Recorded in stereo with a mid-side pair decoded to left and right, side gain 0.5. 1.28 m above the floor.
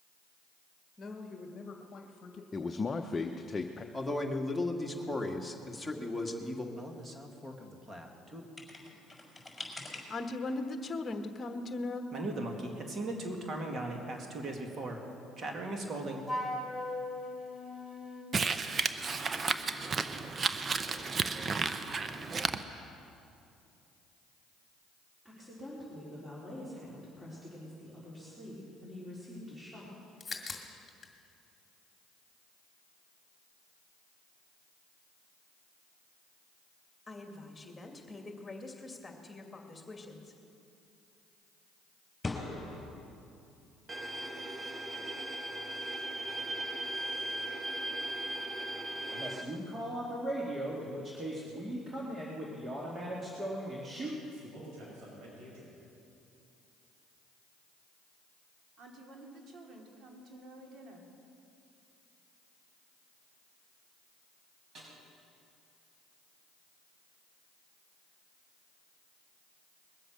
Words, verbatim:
No, he would never quite forget. It was my fate to take... Although I knew little of these quarries, it certainly was an evil... Along the South Fork of the Platte, too. Auntie wanted the children to come to her... Manu the monkey had seen the two Tarmangani pass two days before, chattering and scolding. Accidentally, the valet's hand pressed against the other's sleeve, and he received a shock. I advise you then to pay the greatest respect to your father's wishes. Unless you call on the radio, in which case we come in with the automatics going and shoot. Auntie wanted the children to come to an early dinner.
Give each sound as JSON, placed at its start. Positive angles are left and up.
{"t": 1.0, "sound": "a woman speaking", "azimuth_deg": 20, "distance_m": 1.7}
{"t": 2.5, "sound": "a man speaking", "azimuth_deg": 25, "distance_m": 0.7}
{"t": 3.9, "sound": "a man speaking", "azimuth_deg": 5, "distance_m": 1.9}
{"t": 6.8, "sound": "a man speaking", "azimuth_deg": -25, "distance_m": 2.0}
{"t": 8.6, "sound": "writing", "azimuth_deg": 5, "distance_m": 5.5}
{"t": 10.1, "sound": "a woman speaking", "azimuth_deg": 30, "distance_m": 1.1}
{"t": 12.1, "sound": "a man speaking", "azimuth_deg": -50, "distance_m": 2.5}
{"t": 16.3, "sound": "a flute", "azimuth_deg": -5, "distance_m": 5.5}
{"t": 18.3, "sound": "crumpling", "azimuth_deg": -40, "distance_m": 0.7}
{"t": 25.2, "sound": "a woman speaking", "azimuth_deg": -20, "distance_m": 4.0}
{"t": 30.2, "sound": "a crack", "azimuth_deg": 25, "distance_m": 2.0}
{"t": 37.1, "sound": "a woman speaking", "azimuth_deg": 15, "distance_m": 2.5}
{"t": 42.2, "sound": "a thud", "azimuth_deg": 10, "distance_m": 4.0}
{"t": 43.9, "sound": "a violin", "azimuth_deg": -30, "distance_m": 1.2}
{"t": 49.1, "sound": "a man speaking", "azimuth_deg": -35, "distance_m": 2.5}
{"t": 54.3, "sound": "a man speaking", "azimuth_deg": -70, "distance_m": 5.5}
{"t": 58.8, "sound": "a woman speaking", "azimuth_deg": -60, "distance_m": 3.0}
{"t": 64.8, "sound": "a snare drum", "azimuth_deg": -55, "distance_m": 6.0}